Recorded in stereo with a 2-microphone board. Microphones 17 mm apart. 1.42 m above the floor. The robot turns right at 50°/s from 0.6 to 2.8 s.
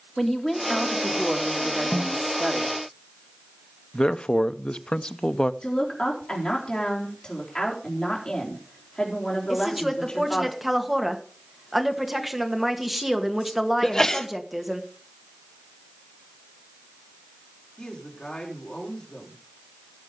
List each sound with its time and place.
0.2 s a woman speaking: 175° left, 1.9 m; by 2.8 s 75° right, 1.9 m
1.9 s a snare drum: 45° right (ahead or behind), 5 m; by 2.1 s 55° right (ahead or behind), 5 m
3.9 s a man speaking: 85° left, 0.6 m
5.6 s a woman speaking: 75° left (ahead or behind), 4 m
9.5 s a woman speaking: 10° right (ahead or behind), 1.8 m
13.8 s a sneeze: 35° left (ahead or behind), 0.9 m
17.8 s a woman speaking: 70° left (ahead or behind), 4 m